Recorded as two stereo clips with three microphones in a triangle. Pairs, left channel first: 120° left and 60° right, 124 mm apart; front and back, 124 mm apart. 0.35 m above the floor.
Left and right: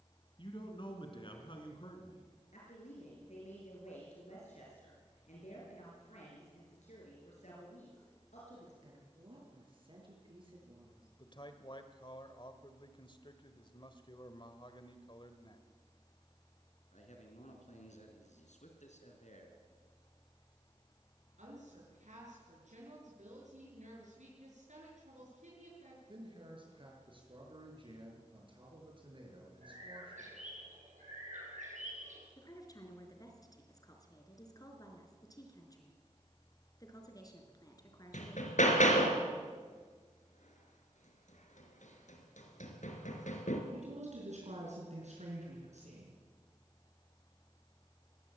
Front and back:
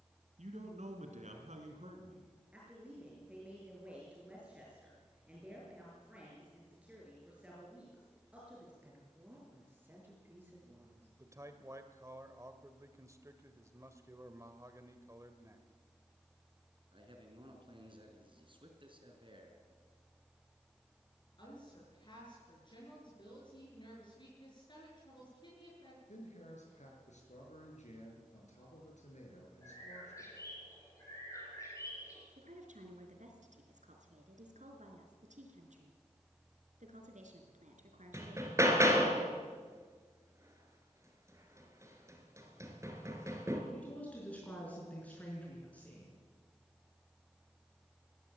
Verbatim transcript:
You don't know, madame, how you hurt me. After leaving, they made their way to Westchester, and there found friends and security for several weeks, up to this point. What a centerpiece it was. The tight white collar awkwardly constricted his muscular mahogany-colored neck. I have a monoplane that is the swiftest of air. Unsurpassed for general stability, nervous weakness, stomach troubles, kidney effect. Then Harris packed the strawberry jam on top of a tomato and squashed it. The part of China where the best tea is cultivated is called by us the tea country. The cultivation of the plant requires... You told us to describe something strange we have seen.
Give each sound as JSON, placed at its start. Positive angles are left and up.
{"t": 0.4, "sound": "a man speaking", "azimuth_deg": 165, "distance_m": 3.5}
{"t": 2.5, "sound": "a woman speaking", "azimuth_deg": 100, "distance_m": 5.5}
{"t": 8.8, "sound": "a woman speaking", "azimuth_deg": -105, "distance_m": 7.0}
{"t": 11.2, "sound": "a man speaking", "azimuth_deg": 130, "distance_m": 1.3}
{"t": 16.9, "sound": "a man speaking", "azimuth_deg": 135, "distance_m": 4.0}
{"t": 21.4, "sound": "a woman speaking", "azimuth_deg": -50, "distance_m": 6.5}
{"t": 26.1, "sound": "a man speaking", "azimuth_deg": -15, "distance_m": 6.0}
{"t": 29.6, "sound": "a bird", "azimuth_deg": -65, "distance_m": 7.0}
{"t": 32.4, "sound": "a woman speaking", "azimuth_deg": 180, "distance_m": 4.0}
{"t": 38.1, "sound": "hammering", "azimuth_deg": 115, "distance_m": 3.0}
{"t": 43.7, "sound": "a woman speaking", "azimuth_deg": -80, "distance_m": 5.0}